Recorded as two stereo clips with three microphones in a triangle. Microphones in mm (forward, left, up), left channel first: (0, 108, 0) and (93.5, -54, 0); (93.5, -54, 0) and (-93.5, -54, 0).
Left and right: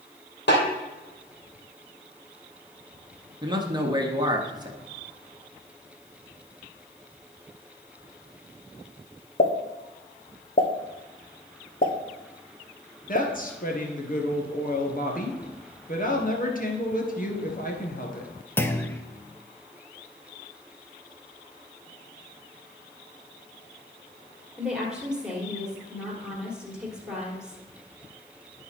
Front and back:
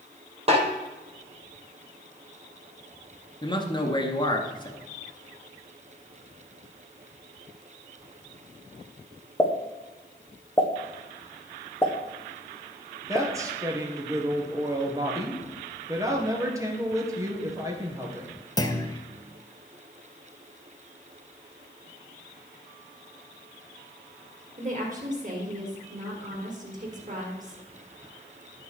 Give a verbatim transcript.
You must know where you are, he said. That's spreading the good old oil, Bobby, but I'll never tangle with you if I can help it. Did they actually say he was not honest and takes bribes?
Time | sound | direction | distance
0.5 | a snare drum | 130° left | 3 m
3.4 | a man speaking | 25° right | 1.1 m
9.4 | a pop | 80° left | 1.4 m
13.1 | a woman speaking | 115° left | 1.6 m
18.6 | a clunk | 50° left | 0.8 m
24.6 | a woman speaking | 145° right | 2.5 m